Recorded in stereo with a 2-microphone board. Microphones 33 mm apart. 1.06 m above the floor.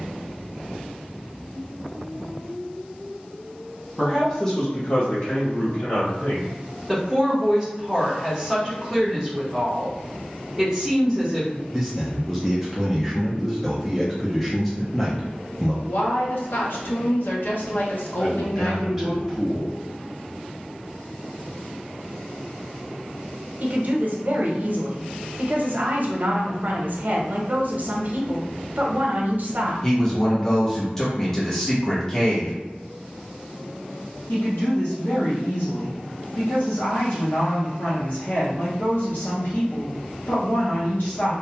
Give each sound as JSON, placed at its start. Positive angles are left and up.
{"t": 4.0, "sound": "a man speaking", "side_deg": 0, "distance_m": 0.8}
{"t": 6.9, "sound": "a woman speaking", "side_deg": -5, "distance_m": 1.1}
{"t": 11.7, "sound": "a man speaking", "side_deg": 0, "distance_m": 0.5}
{"t": 15.8, "sound": "a woman speaking", "side_deg": 70, "distance_m": 0.7}
{"t": 18.2, "sound": "a man speaking", "side_deg": -10, "distance_m": 1.5}
{"t": 23.6, "sound": "a woman speaking", "side_deg": -55, "distance_m": 0.7}
{"t": 29.8, "sound": "a man speaking", "side_deg": 10, "distance_m": 0.7}
{"t": 34.3, "sound": "a woman speaking", "side_deg": 75, "distance_m": 0.7}